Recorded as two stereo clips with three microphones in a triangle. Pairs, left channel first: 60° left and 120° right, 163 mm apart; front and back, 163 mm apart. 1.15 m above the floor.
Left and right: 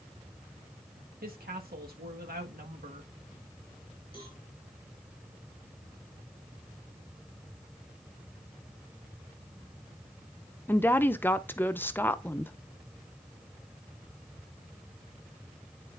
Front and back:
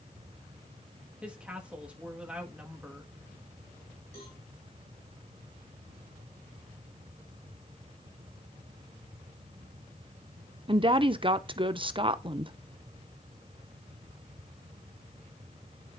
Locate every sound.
1.2 s a woman speaking: 95° right, 1.6 m
4.1 s a cowbell: straight ahead, 4.5 m
10.7 s a woman speaking: 135° left, 0.5 m